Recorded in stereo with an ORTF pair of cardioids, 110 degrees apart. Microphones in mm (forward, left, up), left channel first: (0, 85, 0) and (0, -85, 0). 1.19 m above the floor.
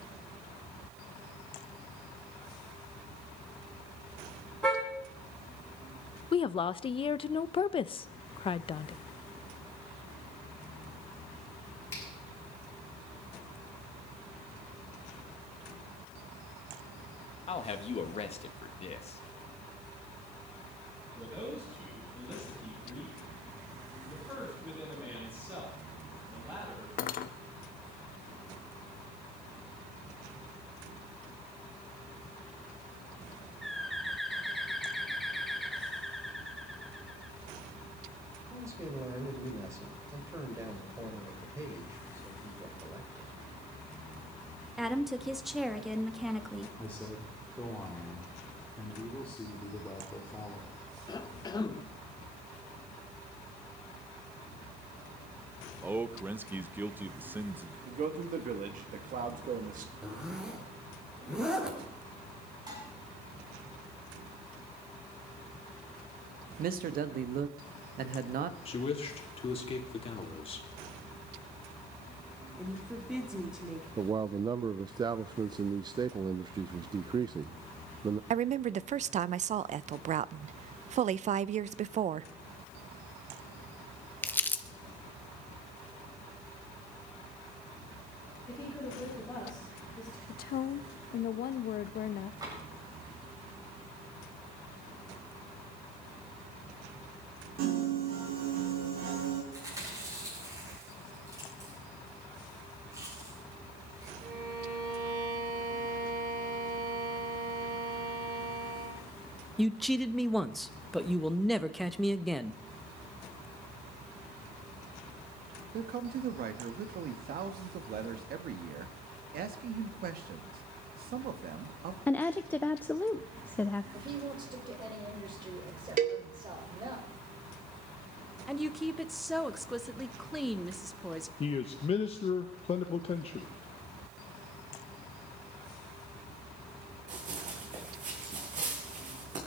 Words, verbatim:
We have lost a year to no purpose, cried Dante. I'll have you arrested for this. For those two, Felicity agreed. The first within a man's self, the latter. Once we learned as we lesson and turned down the corner of the page so he recollected. Adam took his chair again mechanically. I said, go on, and we will see who the wealth will follow. Oh, Kerensky is guilty of the sins of... We go through the village, the clouds go in this... Mister Dudley looked and had not... She wished to escape the gallows. And he forbids me to make... But while the number of establishments in these staple industries was decreasing... I remembered the first time I saw Ethel Broughton, fully five years before. If he could have lived with us, the tone and the one word were enough. You cheated me once, but you will never catch me again. There come to the writer literally thousands of letters every year, asking him questions, some of them of... An adjective absolute, said Hef. He won't stick to any industry except for himself, no. And you keep it so exquisitely clean, Missus Poyser. He is Minister Plenipotentiary.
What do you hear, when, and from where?
4.6 s a car horn: 5° left, 6.5 m
6.3 s a woman speaking: 30° left, 0.7 m
11.9 s a finger snap: 15° left, 7 m
17.5 s a man speaking: 40° left, 1.9 m
21.1 s a man speaking: 10° right, 8.5 m
27.0 s cutlery clinking: 60° left, 1.0 m
33.6 s a bird: straight ahead, 1.2 m
38.5 s a man speaking: 20° right, 4 m
44.8 s a woman speaking: straight ahead, 1.6 m
46.8 s a man speaking: 10° left, 3 m
51.1 s a cough: 25° left, 1.5 m
55.8 s a man speaking: 10° right, 0.9 m
57.9 s a man speaking: 55° right, 2.5 m
60.0 s a zipper: 5° right, 3.5 m
62.7 s dishes clattering: 25° right, 6.5 m
66.6 s a man speaking: 60° right, 1.5 m
68.7 s a man speaking: 35° left, 3.5 m
72.6 s a woman speaking: 5° right, 2 m
74.0 s a man speaking: 25° right, 0.5 m
78.3 s a woman speaking: 45° right, 0.6 m
84.2 s crumpling: 10° left, 1.0 m
88.5 s a woman speaking: 10° left, 8.5 m
90.3 s a woman speaking: 60° left, 0.9 m
92.4 s tapping: 20° right, 7.5 m
97.6 s a piano: 70° right, 6 m
99.5 s chewing: 20° right, 9.5 m
104.2 s a violin: 60° right, 6 m
109.6 s a man speaking: straight ahead, 1.0 m
115.7 s a man speaking: 65° right, 1.9 m
122.1 s a woman speaking: 10° left, 0.6 m
123.9 s a woman speaking: 30° right, 5 m
126.0 s a cowbell: 55° right, 2.5 m
128.5 s a woman speaking: straight ahead, 0.9 m
131.4 s a man speaking: 35° left, 1.2 m
137.1 s running footsteps: 50° right, 5.5 m